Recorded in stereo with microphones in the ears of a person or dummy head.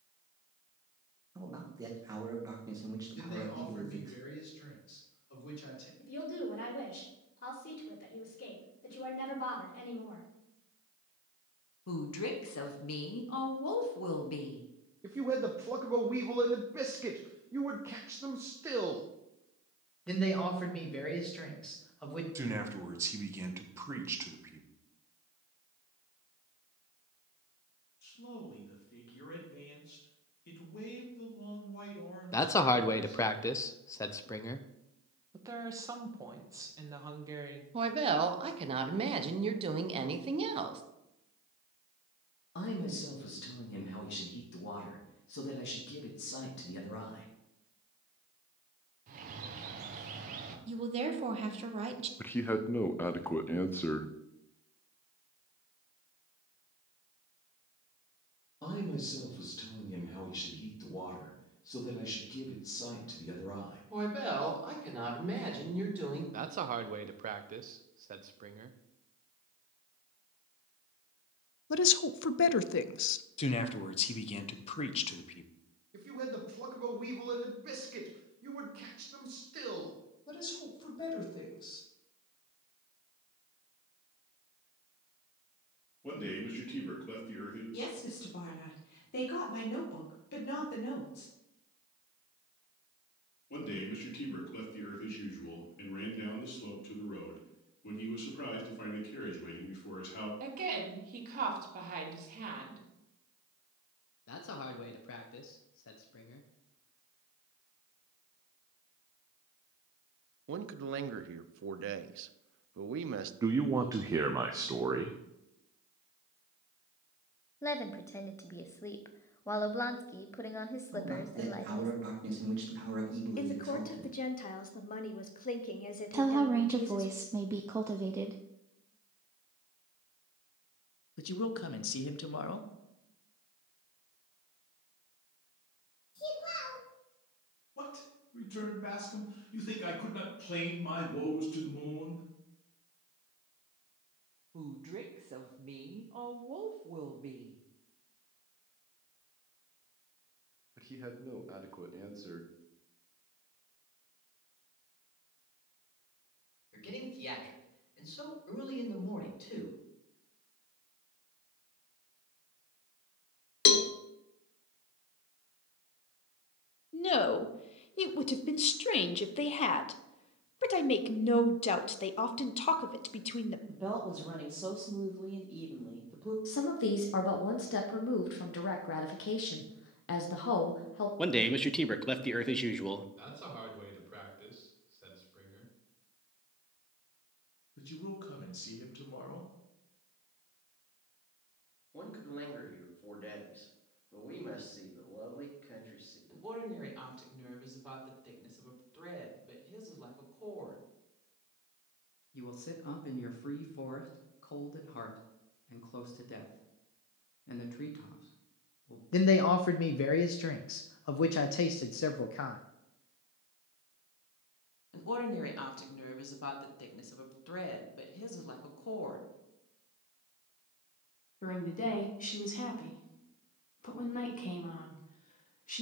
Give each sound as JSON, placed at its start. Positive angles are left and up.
{"t": 1.4, "sound": "a man speaking", "side_deg": -15, "distance_m": 1.7}
{"t": 3.1, "sound": "a man speaking", "side_deg": 60, "distance_m": 4.5}
{"t": 6.0, "sound": "a woman speaking", "side_deg": 55, "distance_m": 4.0}
{"t": 11.9, "sound": "a woman speaking", "side_deg": 85, "distance_m": 1.2}
{"t": 15.0, "sound": "a man speaking", "side_deg": -10, "distance_m": 0.7}
{"t": 20.1, "sound": "a man speaking", "side_deg": 5, "distance_m": 1.9}
{"t": 22.4, "sound": "a man speaking", "side_deg": -15, "distance_m": 1.3}
{"t": 28.0, "sound": "a man speaking", "side_deg": 60, "distance_m": 2.5}
{"t": 32.3, "sound": "a man speaking", "side_deg": 15, "distance_m": 0.5}
{"t": 35.3, "sound": "a woman speaking", "side_deg": -20, "distance_m": 1.1}
{"t": 37.7, "sound": "a woman speaking", "side_deg": -35, "distance_m": 1.0}
{"t": 42.5, "sound": "a man speaking", "side_deg": 65, "distance_m": 1.8}
{"t": 49.1, "sound": "a bird", "side_deg": -45, "distance_m": 1.1}
{"t": 50.7, "sound": "a woman speaking", "side_deg": -40, "distance_m": 1.3}
{"t": 52.2, "sound": "a man speaking", "side_deg": 15, "distance_m": 0.6}
{"t": 58.6, "sound": "a man speaking", "side_deg": 20, "distance_m": 2.5}
{"t": 63.9, "sound": "a woman speaking", "side_deg": -10, "distance_m": 4.0}
{"t": 66.3, "sound": "a man speaking", "side_deg": -40, "distance_m": 0.7}
{"t": 71.7, "sound": "a woman speaking", "side_deg": 65, "distance_m": 0.5}
{"t": 73.4, "sound": "a man speaking", "side_deg": 30, "distance_m": 0.8}
{"t": 75.9, "sound": "a man speaking", "side_deg": -55, "distance_m": 1.6}
{"t": 80.3, "sound": "a woman speaking", "side_deg": 25, "distance_m": 3.5}
{"t": 86.0, "sound": "a man speaking", "side_deg": 5, "distance_m": 2.5}
{"t": 87.7, "sound": "a woman speaking", "side_deg": 60, "distance_m": 1.6}
{"t": 93.5, "sound": "a man speaking", "side_deg": 55, "distance_m": 4.0}
{"t": 100.4, "sound": "a woman speaking", "side_deg": -50, "distance_m": 2.5}
{"t": 104.3, "sound": "a man speaking", "side_deg": 70, "distance_m": 0.8}
{"t": 110.5, "sound": "a man speaking", "side_deg": -70, "distance_m": 0.7}
{"t": 113.4, "sound": "a man speaking", "side_deg": -15, "distance_m": 0.5}
{"t": 117.6, "sound": "a woman speaking", "side_deg": 15, "distance_m": 0.7}
{"t": 120.9, "sound": "a man speaking", "side_deg": -65, "distance_m": 2.5}
{"t": 123.4, "sound": "a woman speaking", "side_deg": 45, "distance_m": 0.9}
{"t": 126.1, "sound": "a woman speaking", "side_deg": -20, "distance_m": 0.5}
{"t": 131.2, "sound": "a man speaking", "side_deg": 75, "distance_m": 0.9}
{"t": 136.2, "sound": "a child speaking", "side_deg": 25, "distance_m": 4.0}
{"t": 137.8, "sound": "a man speaking", "side_deg": 60, "distance_m": 2.0}
{"t": 144.5, "sound": "a woman speaking", "side_deg": -35, "distance_m": 0.8}
{"t": 150.8, "sound": "a man speaking", "side_deg": -15, "distance_m": 1.1}
{"t": 156.7, "sound": "a man speaking", "side_deg": 55, "distance_m": 4.0}
{"t": 163.7, "sound": "a cowbell", "side_deg": 55, "distance_m": 0.5}
{"t": 166.9, "sound": "a woman speaking", "side_deg": 35, "distance_m": 0.8}
{"t": 173.7, "sound": "a woman speaking", "side_deg": -10, "distance_m": 1.5}
{"t": 176.4, "sound": "a woman speaking", "side_deg": 65, "distance_m": 0.8}
{"t": 181.2, "sound": "a man speaking", "side_deg": 5, "distance_m": 0.7}
{"t": 183.2, "sound": "a man speaking", "side_deg": -5, "distance_m": 4.5}
{"t": 187.8, "sound": "a man speaking", "side_deg": 60, "distance_m": 1.6}
{"t": 191.9, "sound": "a man speaking", "side_deg": 10, "distance_m": 3.0}
{"t": 196.3, "sound": "a woman speaking", "side_deg": -10, "distance_m": 4.0}
{"t": 202.3, "sound": "a man speaking", "side_deg": 60, "distance_m": 1.2}
{"t": 209.1, "sound": "a man speaking", "side_deg": 70, "distance_m": 0.5}
{"t": 214.9, "sound": "a woman speaking", "side_deg": 85, "distance_m": 1.5}
{"t": 221.4, "sound": "a woman speaking", "side_deg": 45, "distance_m": 1.5}